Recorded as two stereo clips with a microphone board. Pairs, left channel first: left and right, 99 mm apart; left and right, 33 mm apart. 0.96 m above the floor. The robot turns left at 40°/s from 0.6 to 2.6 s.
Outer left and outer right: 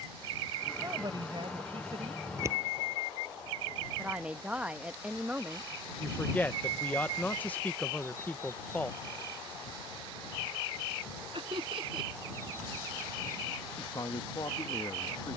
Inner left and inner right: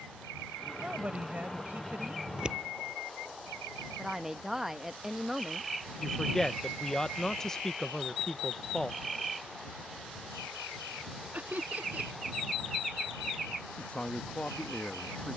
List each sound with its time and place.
0.8 s a woman speaking: 35° right; by 2.2 s 85° right
2.3 s scissors: 35° right (ahead or behind); by 2.6 s 25° right (ahead or behind)
4.0 s a woman speaking: 15° right (ahead or behind)
6.0 s a woman speaking: 15° left (ahead or behind)
11.3 s laughter: 65° right (ahead or behind)
13.8 s a man speaking: 50° left (ahead or behind)